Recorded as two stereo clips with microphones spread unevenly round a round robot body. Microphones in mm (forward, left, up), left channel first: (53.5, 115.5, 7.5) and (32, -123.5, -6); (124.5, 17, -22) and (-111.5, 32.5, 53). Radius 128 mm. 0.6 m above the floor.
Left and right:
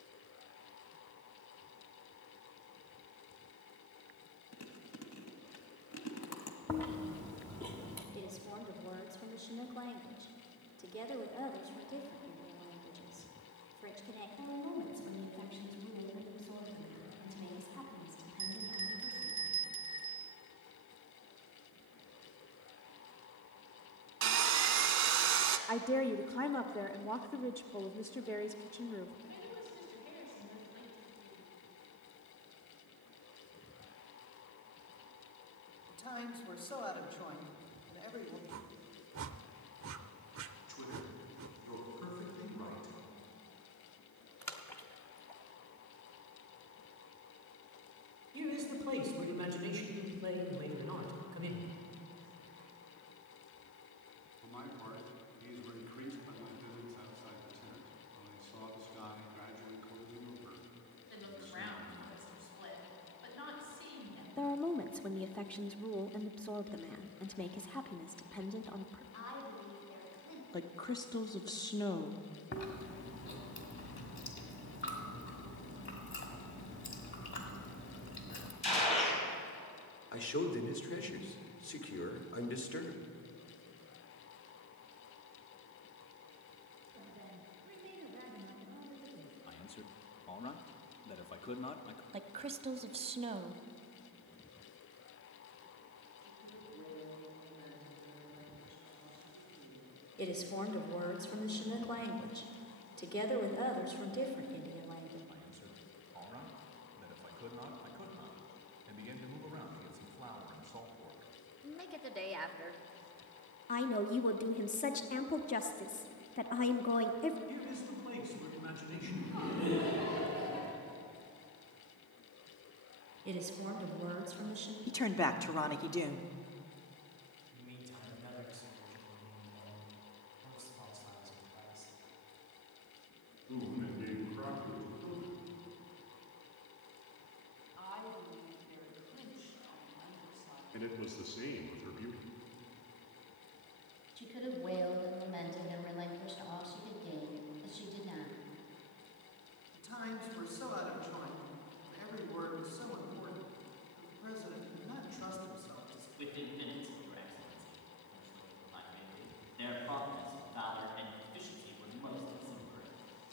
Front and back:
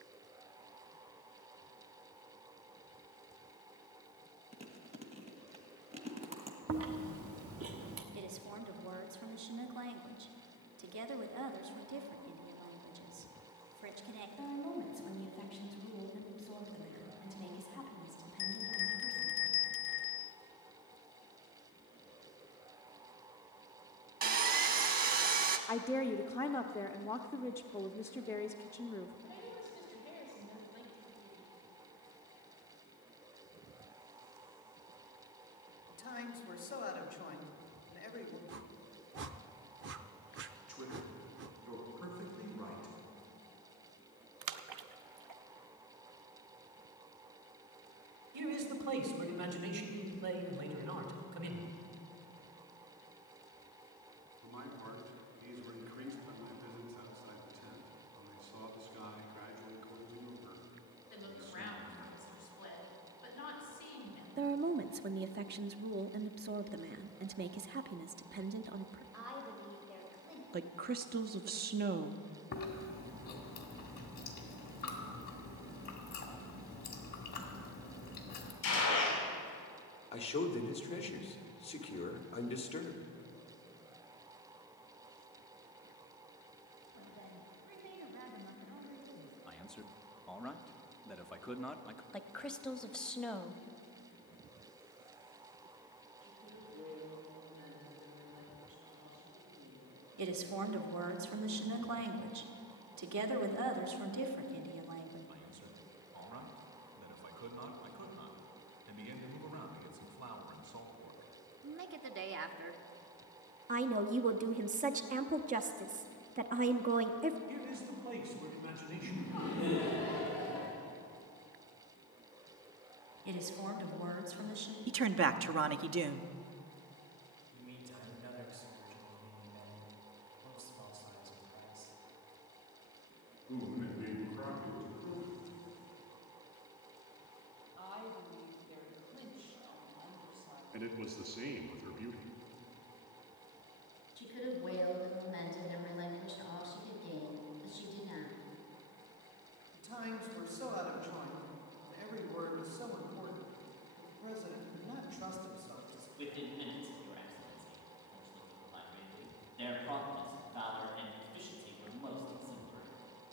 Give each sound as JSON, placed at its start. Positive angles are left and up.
{"t": 4.5, "sound": "chewing", "azimuth_deg": 115, "distance_m": 1.3}
{"t": 6.7, "sound": "chewing", "azimuth_deg": 165, "distance_m": 1.4}
{"t": 8.1, "sound": "a woman speaking", "azimuth_deg": 165, "distance_m": 1.2}
{"t": 14.4, "sound": "a woman speaking", "azimuth_deg": 85, "distance_m": 4.0}
{"t": 18.4, "sound": "a bell", "azimuth_deg": -25, "distance_m": 0.6}
{"t": 24.2, "sound": "sawing", "azimuth_deg": -120, "distance_m": 0.9}
{"t": 25.7, "sound": "a woman speaking", "azimuth_deg": 10, "distance_m": 0.7}
{"t": 29.2, "sound": "a woman speaking", "azimuth_deg": 65, "distance_m": 2.5}
{"t": 35.9, "sound": "a man speaking", "azimuth_deg": 15, "distance_m": 1.6}
{"t": 38.5, "sound": "a whoosh", "azimuth_deg": -140, "distance_m": 0.5}
{"t": 40.7, "sound": "a man speaking", "azimuth_deg": 90, "distance_m": 5.5}
{"t": 44.4, "sound": "a splash", "azimuth_deg": 165, "distance_m": 0.7}
{"t": 48.3, "sound": "a man speaking", "azimuth_deg": -170, "distance_m": 2.5}
{"t": 54.4, "sound": "a man speaking", "azimuth_deg": 150, "distance_m": 3.5}
{"t": 61.1, "sound": "a woman speaking", "azimuth_deg": 45, "distance_m": 4.0}
{"t": 64.4, "sound": "a woman speaking", "azimuth_deg": 170, "distance_m": 0.6}
{"t": 69.1, "sound": "a woman speaking", "azimuth_deg": 85, "distance_m": 2.5}
{"t": 70.5, "sound": "a woman speaking", "azimuth_deg": 140, "distance_m": 0.5}
{"t": 72.5, "sound": "chewing", "azimuth_deg": 45, "distance_m": 2.0}
{"t": 78.6, "sound": "a gunshot", "azimuth_deg": 20, "distance_m": 4.0}
{"t": 80.1, "sound": "a man speaking", "azimuth_deg": 50, "distance_m": 1.7}
{"t": 86.9, "sound": "a woman speaking", "azimuth_deg": -155, "distance_m": 1.9}
{"t": 89.5, "sound": "a man speaking", "azimuth_deg": 40, "distance_m": 0.7}
{"t": 92.1, "sound": "a woman speaking", "azimuth_deg": -60, "distance_m": 0.7}
{"t": 96.2, "sound": "a woman speaking", "azimuth_deg": 120, "distance_m": 6.5}
{"t": 100.2, "sound": "a woman speaking", "azimuth_deg": 160, "distance_m": 1.7}
{"t": 105.3, "sound": "a man speaking", "azimuth_deg": -170, "distance_m": 2.0}
{"t": 111.6, "sound": "a woman speaking", "azimuth_deg": 180, "distance_m": 0.9}
{"t": 113.7, "sound": "a woman speaking", "azimuth_deg": 115, "distance_m": 0.7}
{"t": 117.5, "sound": "a man speaking", "azimuth_deg": 120, "distance_m": 3.5}
{"t": 118.9, "sound": "laughter", "azimuth_deg": 75, "distance_m": 4.0}
{"t": 123.2, "sound": "a woman speaking", "azimuth_deg": -155, "distance_m": 2.0}
{"t": 124.9, "sound": "a man speaking", "azimuth_deg": 155, "distance_m": 0.7}
{"t": 127.5, "sound": "a man speaking", "azimuth_deg": 155, "distance_m": 3.5}
{"t": 133.5, "sound": "a man speaking", "azimuth_deg": 70, "distance_m": 6.5}
{"t": 137.8, "sound": "a woman speaking", "azimuth_deg": 105, "distance_m": 3.5}
{"t": 140.7, "sound": "a man speaking", "azimuth_deg": 120, "distance_m": 1.3}
{"t": 144.2, "sound": "a woman speaking", "azimuth_deg": 25, "distance_m": 4.0}
{"t": 149.7, "sound": "a man speaking", "azimuth_deg": 110, "distance_m": 3.5}
{"t": 156.2, "sound": "a man speaking", "azimuth_deg": 105, "distance_m": 4.5}